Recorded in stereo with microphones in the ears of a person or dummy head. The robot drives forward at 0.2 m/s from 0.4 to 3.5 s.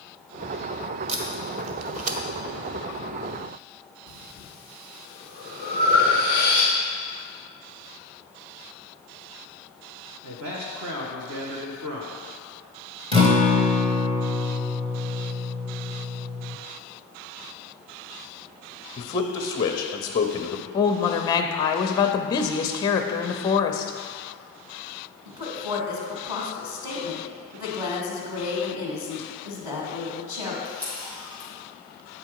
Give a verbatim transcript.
A vast crowd was gathered in front. He flipped a switch and spoke into the... Old Mother Magpie was about the busiest character in the forest. He put forth this preposterous statement with a glance as grave and innocent as that of a little cherub.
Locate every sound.
1.1 s tape being pulled: 30° right (ahead or behind), 0.9 m; by 2.2 s 40° right (ahead or behind), 0.8 m
4.1 s breathing: 30° right (ahead or behind), 0.9 m
10.2 s a man speaking: 65° right (ahead or behind), 1.0 m
13.1 s a guitar: 30° right (ahead or behind), 0.8 m
19.0 s a man speaking: 15° left (ahead or behind), 0.7 m
20.7 s a woman speaking: 15° left (ahead or behind), 0.6 m
25.2 s a woman speaking: 25° right (ahead or behind), 1.7 m
30.6 s a camera shutter: 50° right (ahead or behind), 3 m